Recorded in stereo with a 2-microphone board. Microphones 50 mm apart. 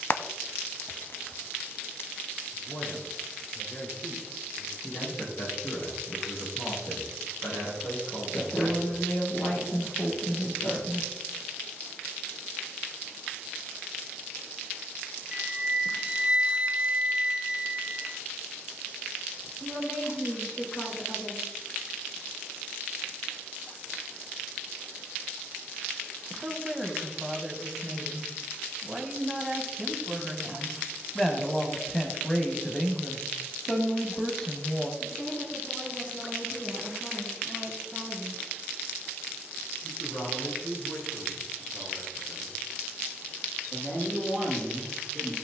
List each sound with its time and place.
0.1 s frying: 55° left (ahead or behind), 0.7 m
2.5 s a man speaking: 45° left (ahead or behind), 3.5 m
4.8 s a man speaking: 70° left (ahead or behind), 6 m
8.3 s a woman speaking: 45° left (ahead or behind), 6 m
15.3 s a flute: 20° right (ahead or behind), 0.5 m
19.6 s a woman speaking: 55° left (ahead or behind), 4.5 m
26.4 s a woman speaking: 5° right (ahead or behind), 2.0 m
31.1 s a woman speaking: 10° left (ahead or behind), 1.3 m
35.0 s a woman speaking: 20° left (ahead or behind), 3 m
39.8 s a man speaking: 75° left (ahead or behind), 4.5 m
43.7 s a man speaking: 45° left (ahead or behind), 6.5 m